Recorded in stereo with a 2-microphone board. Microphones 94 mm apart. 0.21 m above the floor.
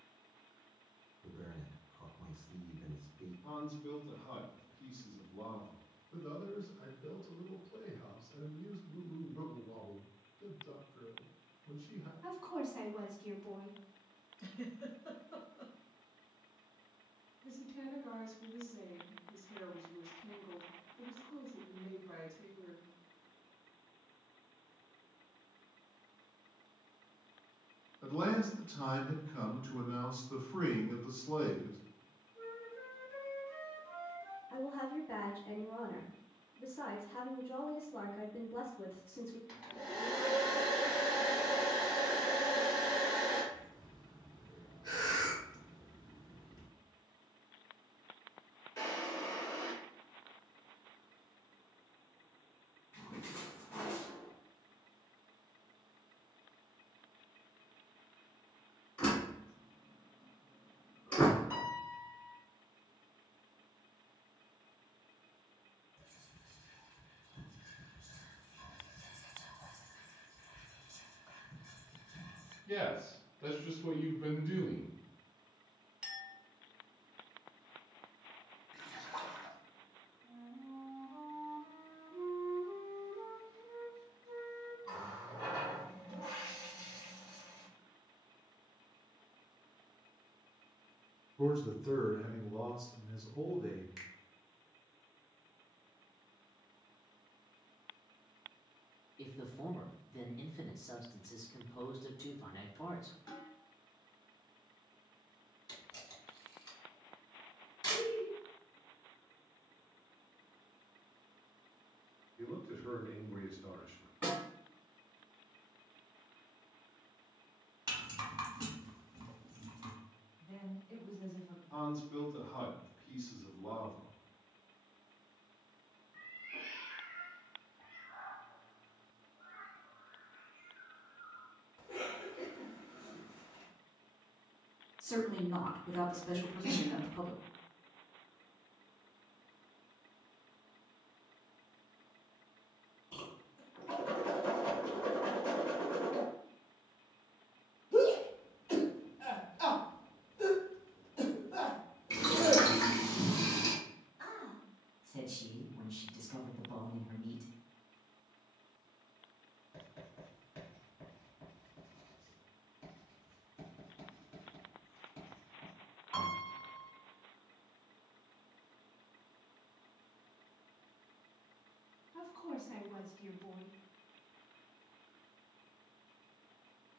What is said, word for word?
The baronet caught my sleeve and escaped. Hans built a hut of pieces of lava. With others, I built a little playhouse and amused Lulu Wibble Wobble, the duck girl, when she had... Of course I was, dear boy. His satanic eyes were the same, his hair was rose-tangled, but his clothes had been made by a tailor. At last the time had come to announce the freeing of the slaves. I will have your badge and your honor. Besides, having the jolliest lark I've been blessed with since we... Yes, that's just what you've been doing. George the Third, having lost in his old age If the former, then infinite substance is composed of two finite parts. He looked at her in angry astonishment. Then it was as if a... Hans built a hut of pieces of lava. Certainly not without the special permission of the public. Said she when she discovered the bone in her meat. Of course I was, dear boy.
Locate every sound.
1.2 s a man speaking: 15° right (ahead or behind), 1.1 m
3.4 s a man speaking: 15° left (ahead or behind), 1.2 m
6.1 s a man speaking: 40° left (ahead or behind), 1.9 m
12.2 s a woman speaking: 10° right (ahead or behind), 1.5 m
14.4 s a giggle: 30° left (ahead or behind), 0.7 m
17.4 s a woman speaking: 5° left (ahead or behind), 1.4 m
28.0 s a man speaking: 20° left (ahead or behind), 1.3 m
32.4 s a flute: 20° left (ahead or behind), 1.7 m
34.5 s a woman speaking: 25° left (ahead or behind), 1.2 m
39.5 s a hair dryer: 10° right (ahead or behind), 1.2 m
43.5 s breathing: 50° left (ahead or behind), 1.3 m
48.8 s a drawer: 40° left (ahead or behind), 1.0 m
52.9 s a splash: 25° left (ahead or behind), 1.4 m
59.0 s a door slam: 15° left (ahead or behind), 1.4 m
61.5 s a piano: 20° right (ahead or behind), 1.5 m
66.0 s whispering: 10° left (ahead or behind), 1.6 m
72.7 s a man speaking: 25° right (ahead or behind), 1.1 m
76.0 s a clink: 10° right (ahead or behind), 0.9 m
78.7 s a splash: centre (ahead or behind), 0.6 m
80.2 s a flute: 40° right (ahead or behind), 0.7 m
84.8 s a running tap: 50° left (ahead or behind), 1.5 m
91.4 s a man speaking: 5° right (ahead or behind), 1.1 m
94.0 s a finger snap: centre (ahead or behind), 0.9 m
99.2 s a man speaking: 35° left (ahead or behind), 1.2 m
103.3 s a snare drum: 40° left (ahead or behind), 1.3 m
105.7 s a camera shutter: 45° left (ahead or behind), 1.6 m
107.9 s laughter: 10° left (ahead or behind), 1.8 m
112.4 s a man speaking: 30° left (ahead or behind), 1.6 m
114.2 s a snare drum: 15° left (ahead or behind), 2.0 m
117.9 s a rattle: 50° right (ahead or behind), 0.6 m
120.4 s a woman speaking: 20° left (ahead or behind), 1.9 m
121.7 s a man speaking: 15° left (ahead or behind), 1.4 m
126.1 s a cat meowing: 20° left (ahead or behind), 1.0 m
131.8 s a cough: 35° left (ahead or behind), 1.9 m
135.0 s a woman speaking: 40° left (ahead or behind), 1.9 m
136.3 s a sneeze: 25° left (ahead or behind), 1.7 m
143.1 s a whoosh: 20° left (ahead or behind), 1.9 m
147.9 s a shout: 25° left (ahead or behind), 1.8 m
152.1 s boiling: 40° left (ahead or behind), 0.9 m
154.2 s a man speaking: 5° left (ahead or behind), 1.5 m
159.7 s writing: 30° left (ahead or behind), 1.6 m
166.1 s a piano: 20° left (ahead or behind), 1.9 m
172.1 s a woman speaking: 40° left (ahead or behind), 1.8 m